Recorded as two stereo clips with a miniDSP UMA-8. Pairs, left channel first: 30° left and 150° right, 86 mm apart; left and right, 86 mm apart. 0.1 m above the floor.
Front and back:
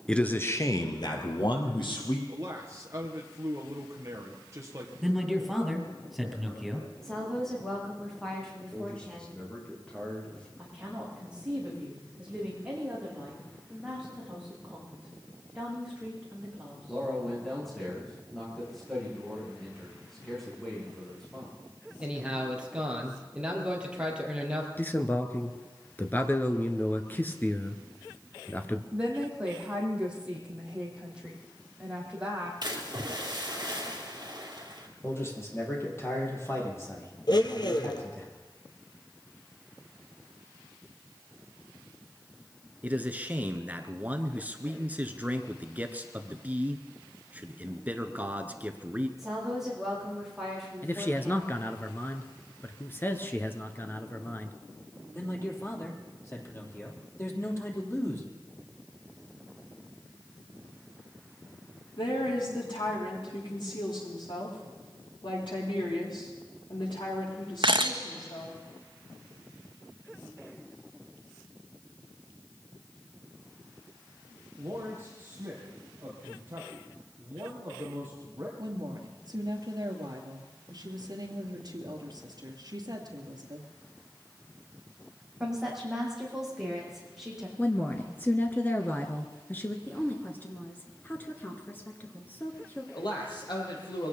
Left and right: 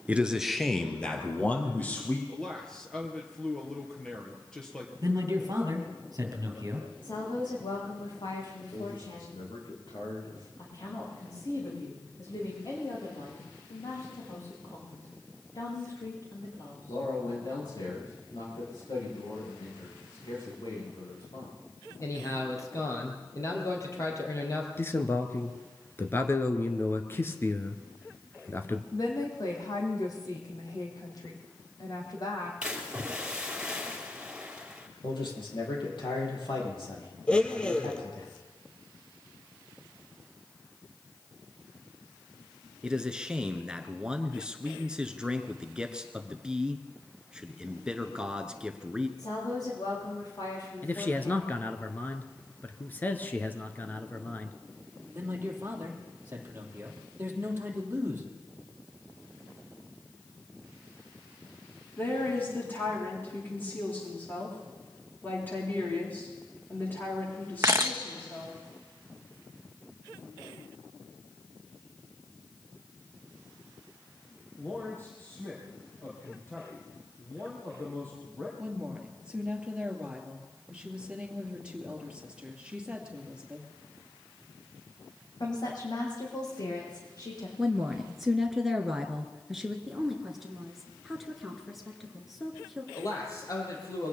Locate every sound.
0.1 s a man speaking: 45° right, 1.2 m; by 2.2 s 20° left, 3.5 m
2.3 s a man speaking: 170° left, 2 m
5.0 s a man speaking: 60° right, 2.5 m
7.0 s a woman speaking: 115° left, 6.5 m
8.7 s a man speaking: 105° left, 7 m
10.6 s a woman speaking: 135° left, 7.5 m
16.9 s a man speaking: 115° left, 6 m
22.0 s a man speaking: 135° left, 3 m
24.8 s a man speaking: 70° left, 1.2 m
28.9 s a woman speaking: 130° left, 3.5 m
32.6 s a splash: 165° right, 2.5 m
35.0 s a man speaking: 85° left, 4 m
37.3 s a blender: 15° left, 1.2 m
42.8 s a man speaking: 150° right, 1.1 m
49.2 s a woman speaking: 125° left, 9 m
50.8 s a man speaking: 50° left, 1.2 m
55.1 s a man speaking: 25° right, 3.5 m
62.0 s a woman speaking: 25° left, 7.5 m
67.6 s a camera shutter: 150° right, 1.3 m
74.6 s a man speaking: 155° left, 3.5 m
78.6 s a woman speaking: 165° right, 2.5 m
85.4 s a woman speaking: 125° left, 5.5 m
87.6 s a woman speaking: 5° right, 1.2 m
89.9 s a woman speaking: 5° right, 1.7 m
92.9 s a man speaking: 50° left, 3 m